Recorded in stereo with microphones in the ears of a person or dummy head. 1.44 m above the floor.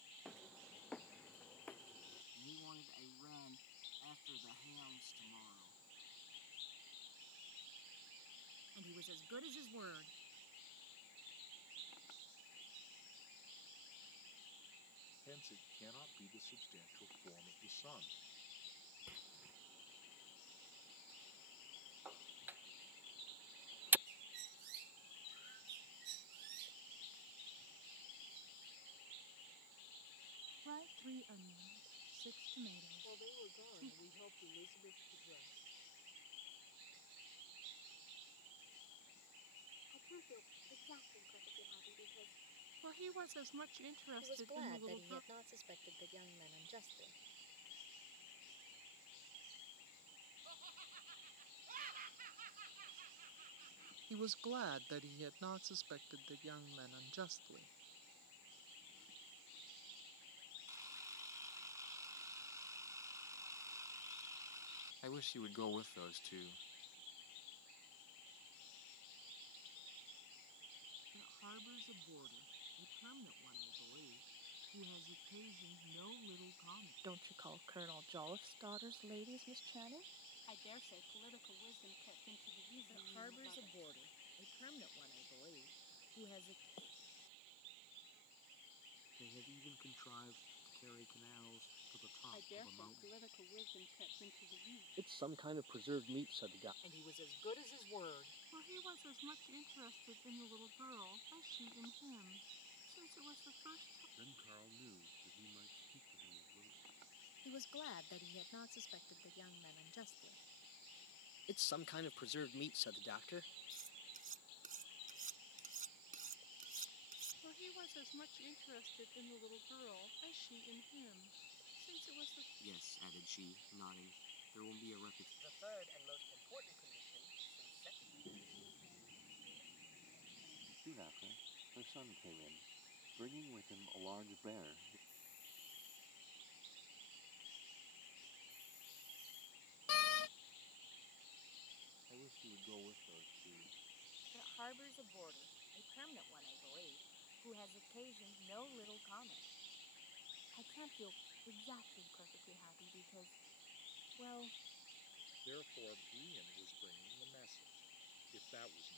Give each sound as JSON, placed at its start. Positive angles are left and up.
{"t": 0.2, "sound": "footsteps", "side_deg": -5}
{"t": 2.4, "sound": "a man speaking", "side_deg": 85}
{"t": 8.8, "sound": "a woman speaking", "side_deg": -85}
{"t": 15.2, "sound": "a man speaking", "side_deg": 5}
{"t": 19.1, "sound": "a door slam", "side_deg": -5}
{"t": 24.1, "sound": "a bird", "side_deg": -45}
{"t": 30.6, "sound": "a woman speaking", "side_deg": -55}
{"t": 33.0, "sound": "a woman speaking", "side_deg": 55}
{"t": 39.9, "sound": "a woman speaking", "side_deg": 65}
{"t": 42.8, "sound": "a woman speaking", "side_deg": -70}
{"t": 44.2, "sound": "a woman speaking", "side_deg": -45}
{"t": 50.5, "sound": "laughter", "side_deg": -35}
{"t": 54.1, "sound": "a woman speaking", "side_deg": -65}
{"t": 60.7, "sound": "a camera shutter", "side_deg": -5}
{"t": 65.0, "sound": "a man speaking", "side_deg": 75}
{"t": 71.1, "sound": "a woman speaking", "side_deg": -90}
{"t": 77.0, "sound": "a woman speaking", "side_deg": -10}
{"t": 80.5, "sound": "a woman speaking", "side_deg": 40}
{"t": 82.9, "sound": "a woman speaking", "side_deg": 15}
{"t": 86.8, "sound": "a bird", "side_deg": 45}
{"t": 89.2, "sound": "a man speaking", "side_deg": 25}
{"t": 92.3, "sound": "a woman speaking", "side_deg": 25}
{"t": 95.0, "sound": "a man speaking", "side_deg": -15}
{"t": 96.8, "sound": "a woman speaking", "side_deg": 20}
{"t": 98.5, "sound": "a woman speaking", "side_deg": -10}
{"t": 104.2, "sound": "a man speaking", "side_deg": -15}
{"t": 107.5, "sound": "a woman speaking", "side_deg": 85}
{"t": 111.5, "sound": "a man speaking", "side_deg": 55}
{"t": 113.7, "sound": "cutlery clinking", "side_deg": -30}
{"t": 117.4, "sound": "a woman speaking", "side_deg": 40}
{"t": 122.6, "sound": "a man speaking", "side_deg": 70}
{"t": 125.4, "sound": "a man speaking", "side_deg": 10}
{"t": 128.0, "sound": "a child speaking", "side_deg": 25}
{"t": 130.8, "sound": "a man speaking", "side_deg": -10}
{"t": 135.1, "sound": "a doorbell", "side_deg": 85}
{"t": 139.9, "sound": "a door slam", "side_deg": 80}
{"t": 142.1, "sound": "a man speaking", "side_deg": -25}
{"t": 144.3, "sound": "a woman speaking", "side_deg": 20}
{"t": 150.5, "sound": "a woman speaking", "side_deg": 40}
{"t": 155.4, "sound": "a man speaking", "side_deg": 30}